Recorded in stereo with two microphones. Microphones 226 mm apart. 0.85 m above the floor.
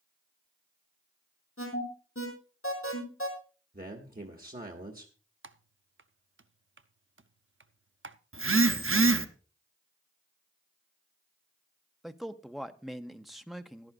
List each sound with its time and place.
1.6 s an alarm: 70° left (ahead or behind), 4 m
3.7 s a man speaking: 40° right (ahead or behind), 1.2 m
5.4 s typing on a keyboard: 60° right (ahead or behind), 0.5 m
8.3 s a phone buzzing: 65° right (ahead or behind), 0.7 m
12.0 s a man speaking: centre (ahead or behind), 0.6 m